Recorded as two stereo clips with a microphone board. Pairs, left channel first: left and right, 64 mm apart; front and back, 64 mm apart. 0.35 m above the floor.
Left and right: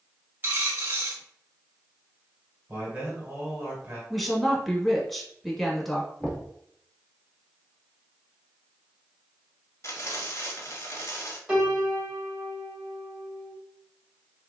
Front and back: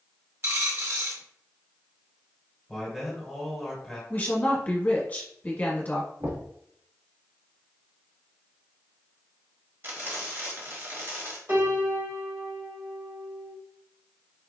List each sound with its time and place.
0.4 s a dropped coin: 140° right, 1.0 m
2.7 s a man speaking: 95° right, 1.6 m
4.1 s a woman speaking: straight ahead, 1.1 m
6.2 s knocking: straight behind, 1.5 m
9.8 s frying: 130° left, 1.2 m
11.5 s a piano: 155° right, 1.8 m